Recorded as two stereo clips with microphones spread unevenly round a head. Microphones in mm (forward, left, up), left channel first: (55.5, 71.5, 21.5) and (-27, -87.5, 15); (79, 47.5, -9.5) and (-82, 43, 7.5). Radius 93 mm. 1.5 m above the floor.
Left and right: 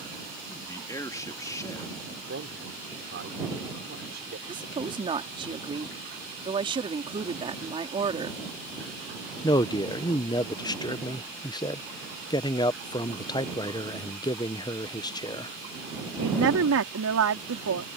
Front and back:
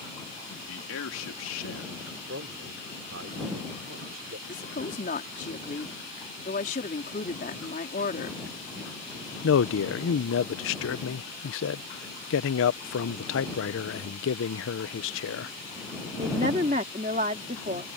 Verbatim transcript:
The airship shed from I suppose not, she agreed, though I should have included that in my order. No, dear, you never disturb me, he said, getting up from the typewriter and giving her his chair. Never met in their lives before.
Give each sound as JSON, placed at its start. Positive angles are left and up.
{"t": 0.5, "sound": "a man speaking", "azimuth_deg": -10}
{"t": 2.3, "sound": "a man speaking", "azimuth_deg": -160}
{"t": 4.5, "sound": "a woman speaking", "azimuth_deg": -55}
{"t": 9.4, "sound": "a man speaking", "azimuth_deg": -5}
{"t": 16.2, "sound": "a woman speaking", "azimuth_deg": -120}